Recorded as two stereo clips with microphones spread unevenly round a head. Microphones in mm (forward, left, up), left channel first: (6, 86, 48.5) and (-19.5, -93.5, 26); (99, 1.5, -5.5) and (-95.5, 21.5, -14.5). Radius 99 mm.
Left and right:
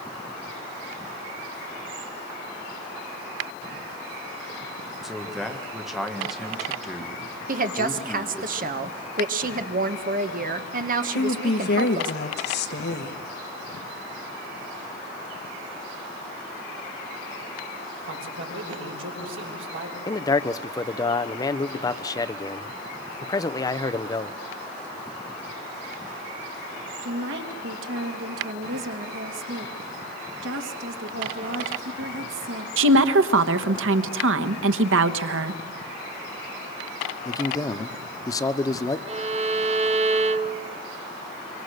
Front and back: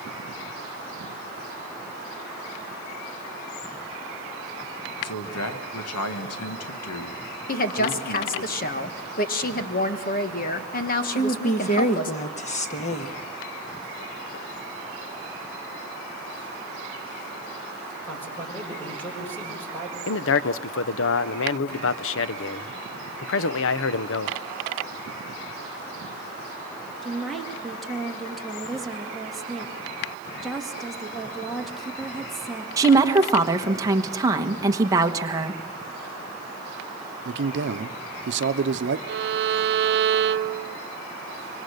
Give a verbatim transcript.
So that which I intend to do. He had just cast the shell, which she had worn for a year, and now she was weak and helpless. She would be very glad to stay. In the darkness before the dawn, the man moved about the shed again, and presently I heard him go. He might be turned into a lizard or a snake, just as the old lodge-keeper had said. She met her father from time to time, and he bowed to her. Looking down, he saw that his light...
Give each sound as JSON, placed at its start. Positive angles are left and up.
{"t": 5.0, "sound": "a man speaking", "azimuth_deg": -10, "distance_m": 1.6}
{"t": 7.5, "sound": "a woman speaking", "azimuth_deg": -55, "distance_m": 1.3}
{"t": 11.1, "sound": "a woman speaking", "azimuth_deg": 50, "distance_m": 1.7}
{"t": 18.0, "sound": "a man speaking", "azimuth_deg": -85, "distance_m": 5.5}
{"t": 20.1, "sound": "a man speaking", "azimuth_deg": 10, "distance_m": 0.7}
{"t": 27.0, "sound": "a woman speaking", "azimuth_deg": -95, "distance_m": 2.5}
{"t": 32.8, "sound": "a woman speaking", "azimuth_deg": -110, "distance_m": 1.3}
{"t": 37.2, "sound": "a man speaking", "azimuth_deg": 155, "distance_m": 0.8}
{"t": 39.1, "sound": "a violin", "azimuth_deg": -155, "distance_m": 0.6}